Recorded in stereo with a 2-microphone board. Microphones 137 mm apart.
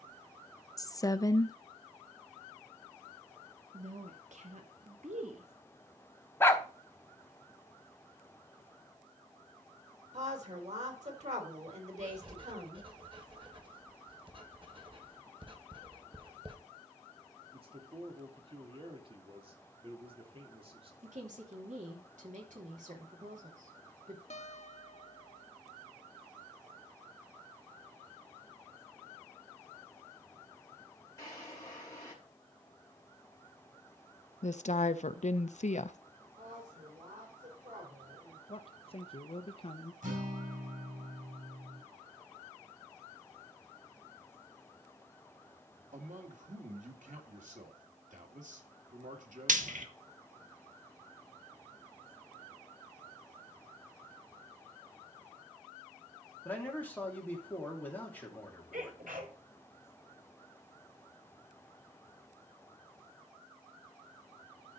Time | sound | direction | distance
0.8 | a woman speaking | 25° left (ahead or behind) | 0.5 m
3.7 | a woman speaking | 60° right (ahead or behind) | 1.2 m
6.4 | a dog barking | 15° left (ahead or behind) | 0.9 m
10.1 | a woman speaking | 60° right (ahead or behind) | 3 m
12.0 | writing | 40° right (ahead or behind) | 1.4 m
17.5 | a man speaking | 45° right (ahead or behind) | 2 m
21.0 | a woman speaking | 70° right (ahead or behind) | 3 m
24.3 | a guitar | 60° left (ahead or behind) | 1.3 m
31.2 | a drawer | 25° left (ahead or behind) | 4 m
34.4 | a woman speaking | 60° left (ahead or behind) | 0.6 m
36.4 | a woman speaking | 80° right | 4.5 m
38.5 | a man speaking | 45° left (ahead or behind) | 0.7 m
40.0 | a guitar | 75° right (ahead or behind) | 5.5 m
45.9 | a man speaking | 65° right (ahead or behind) | 1.9 m
49.5 | frying | 70° right (ahead or behind) | 1.1 m
56.5 | a man speaking | 10° left (ahead or behind) | 2.5 m
58.7 | a sneeze | 85° right | 5 m